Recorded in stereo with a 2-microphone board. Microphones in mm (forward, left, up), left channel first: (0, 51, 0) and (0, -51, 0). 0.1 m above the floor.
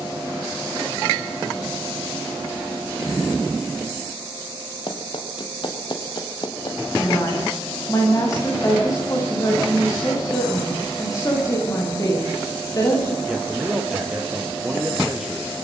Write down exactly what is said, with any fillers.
My master, I just spoke to her and you're so certain and so take my faith that I... Yeah, for me, I'll back at from the twentieth century.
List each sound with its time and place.
4.9 s running footsteps: 50° left (ahead or behind), 4 m; by 6.8 s 45° left (ahead or behind), 3 m
7.0 s a woman speaking: 35° left (ahead or behind), 9.5 m
13.3 s a man speaking: 5° right (ahead or behind), 3.5 m